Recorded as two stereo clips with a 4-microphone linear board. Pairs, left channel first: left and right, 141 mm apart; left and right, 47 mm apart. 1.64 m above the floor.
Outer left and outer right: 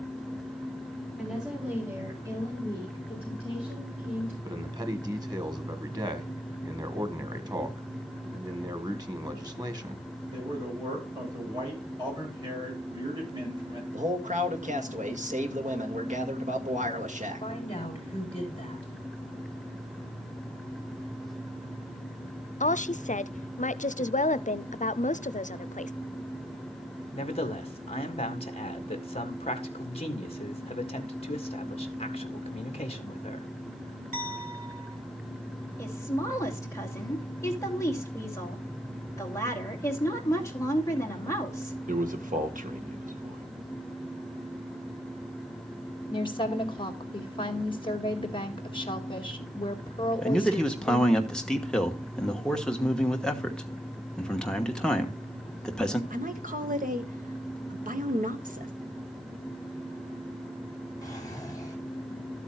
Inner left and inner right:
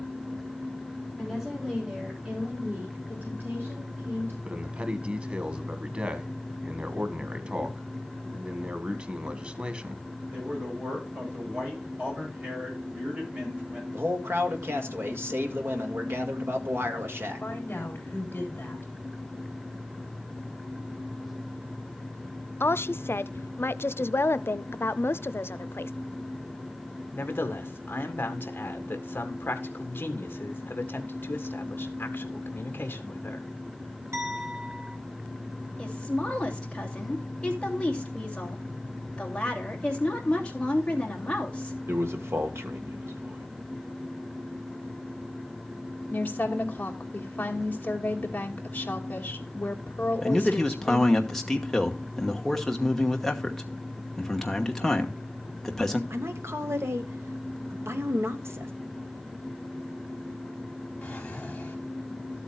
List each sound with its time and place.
1.2 s a woman speaking: centre (ahead or behind), 4.5 m; by 4.3 s 55° right (ahead or behind), 5.5 m
4.5 s a man speaking: 30° right (ahead or behind), 1.3 m
10.3 s a man speaking: 30° right (ahead or behind), 7.5 m
13.9 s a man speaking: 60° right (ahead or behind), 1.9 m
17.4 s a woman speaking: 45° left (ahead or behind), 4 m
22.6 s a woman speaking: 60° left (ahead or behind), 0.5 m
27.1 s a man speaking: 45° left (ahead or behind), 1.7 m
34.1 s a clink: 75° right (ahead or behind), 2.5 m
35.8 s a woman speaking: 20° left (ahead or behind), 2.5 m
41.9 s a man speaking: 70° right (ahead or behind), 1.7 m
46.1 s a woman speaking: 35° left (ahead or behind), 2 m
50.2 s a man speaking: 5° left (ahead or behind), 1.2 m
56.1 s a woman speaking: 70° right (ahead or behind), 1.2 m
61.0 s a drawer: 25° left (ahead or behind), 2.5 m